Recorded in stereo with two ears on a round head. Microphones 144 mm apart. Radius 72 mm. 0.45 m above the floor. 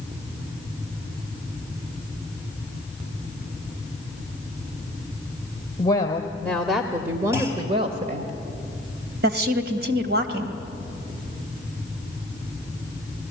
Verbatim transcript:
Well, now that will do wonderfully well, Samantha. Bathsheba continued walking.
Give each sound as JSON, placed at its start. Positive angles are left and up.
{"t": 5.8, "sound": "a woman speaking", "side_deg": 30, "distance_m": 1.7}
{"t": 7.3, "sound": "a clunk", "side_deg": -15, "distance_m": 3.5}
{"t": 9.2, "sound": "a woman speaking", "side_deg": -70, "distance_m": 2.5}